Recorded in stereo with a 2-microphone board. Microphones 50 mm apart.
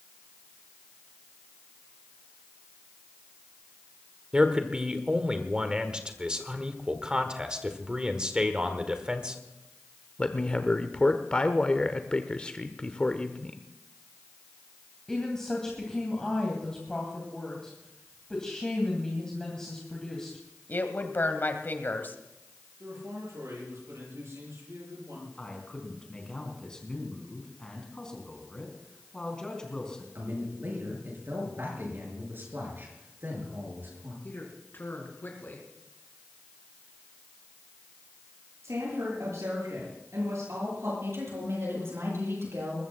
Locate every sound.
4.3 s a man speaking: 15° right (ahead or behind), 1.4 m
10.2 s a man speaking: 20° left (ahead or behind), 0.9 m
15.1 s a woman speaking: 10° left (ahead or behind), 2.5 m
20.7 s a woman speaking: 40° left (ahead or behind), 1.7 m
22.8 s a man speaking: 70° right (ahead or behind), 8.5 m
25.4 s a man speaking: 15° left (ahead or behind), 4 m
30.1 s a man speaking: 45° right (ahead or behind), 7.5 m
34.2 s a man speaking: 45° left (ahead or behind), 4.5 m
38.6 s a woman speaking: 75° right (ahead or behind), 9 m
41.0 s a woman speaking: 60° right (ahead or behind), 9 m